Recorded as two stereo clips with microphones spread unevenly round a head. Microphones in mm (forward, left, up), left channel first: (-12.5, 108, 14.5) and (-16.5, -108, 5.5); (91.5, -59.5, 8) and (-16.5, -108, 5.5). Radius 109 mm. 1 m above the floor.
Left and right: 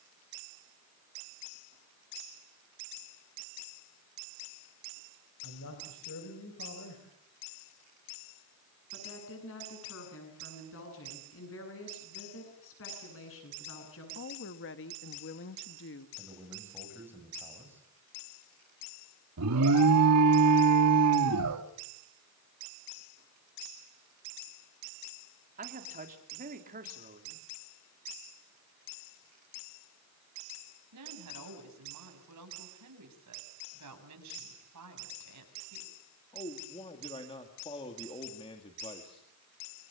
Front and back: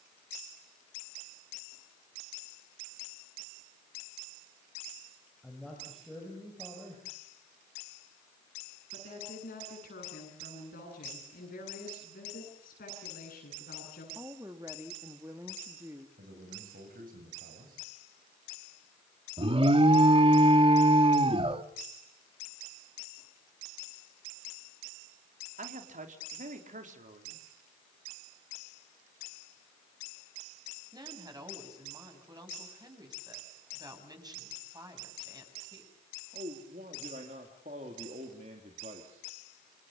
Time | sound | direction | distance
5.4 | a man speaking | 115° left | 5 m
8.9 | a woman speaking | 50° left | 9.5 m
14.2 | a woman speaking | 125° left | 1.5 m
16.2 | a man speaking | 175° right | 7.5 m
19.4 | an alarm | 110° right | 1.6 m
25.6 | a man speaking | 145° right | 3 m
30.9 | a woman speaking | 95° right | 8 m
36.3 | a man speaking | 155° left | 2.5 m